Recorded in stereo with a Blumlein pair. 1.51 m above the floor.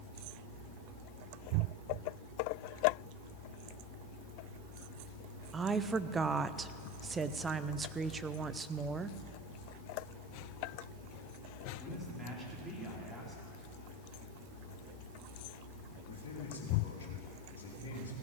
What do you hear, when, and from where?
5.5 s a woman speaking: 15° right, 0.5 m
11.8 s a man speaking: 10° right, 3.5 m
16.1 s a man speaking: 60° left, 2 m